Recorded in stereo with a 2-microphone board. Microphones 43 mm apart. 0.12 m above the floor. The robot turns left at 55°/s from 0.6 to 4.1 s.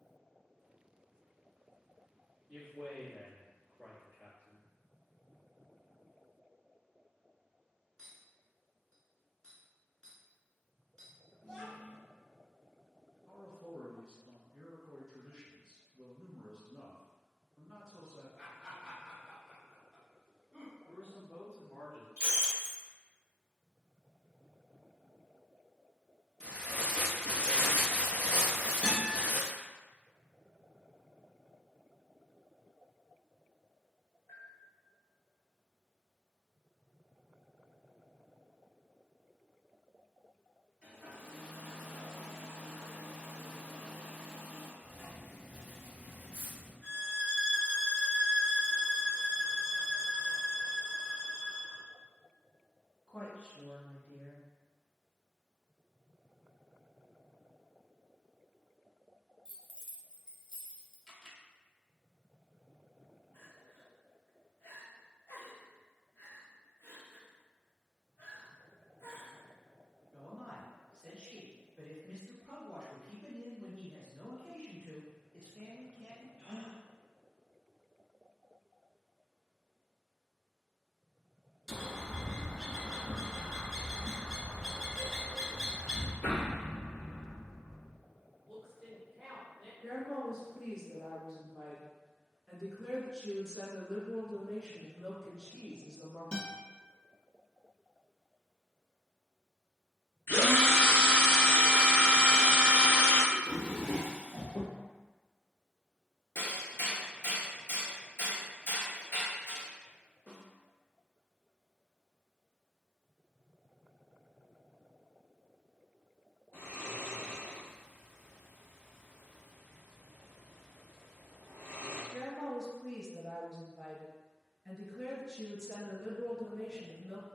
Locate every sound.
2.5 s a man speaking: 175° right, 1.9 m; by 4.7 s 95° left, 1.9 m
8.0 s a clink: 15° left (ahead or behind), 0.8 m
11.4 s a child speaking: 15° right (ahead or behind), 1.2 m
13.3 s a man speaking: 10° left (ahead or behind), 1.1 m
18.4 s laughter: 5° right (ahead or behind), 1.3 m
20.9 s a man speaking: 30° left (ahead or behind), 2.0 m
22.2 s breaking glass: 15° left (ahead or behind), 1.2 m
26.4 s tearing paper: 25° left (ahead or behind), 1.2 m
28.8 s a guitar: 25° left (ahead or behind), 1.7 m
34.3 s a bell: 45° left (ahead or behind), 1.3 m
40.8 s a hair dryer: 25° left (ahead or behind), 1.4 m
44.8 s writing: 15° right (ahead or behind), 1.7 m
46.8 s a violin: 50° left (ahead or behind), 1.8 m
53.1 s a woman speaking: 25° left (ahead or behind), 1.1 m
59.5 s keys jangling: 10° left (ahead or behind), 1.0 m
61.1 s a camera shutter: 10° left (ahead or behind), 0.5 m
63.3 s crying: 60° left (ahead or behind), 0.8 m
70.1 s a man speaking: 25° right (ahead or behind), 1.9 m
76.4 s a gasp: 25° left (ahead or behind), 1.8 m
81.7 s a bird: 5° left (ahead or behind), 0.5 m
86.2 s an explosion: 55° left (ahead or behind), 1.5 m
88.5 s a woman speaking: 5° right (ahead or behind), 1.4 m
89.8 s a woman speaking: 15° right (ahead or behind), 1.1 m
96.3 s a guitar: 25° left (ahead or behind), 2.0 m
100.3 s a drill: 50° left (ahead or behind), 2.0 m
103.3 s a drawer: 20° left (ahead or behind), 1.1 m
106.3 s hammering: 50° left (ahead or behind), 0.8 m
110.3 s a snare drum: 45° left (ahead or behind), 1.5 m
116.5 s snoring: 60° left (ahead or behind), 1.2 m
122.1 s a woman speaking: centre (ahead or behind), 1.5 m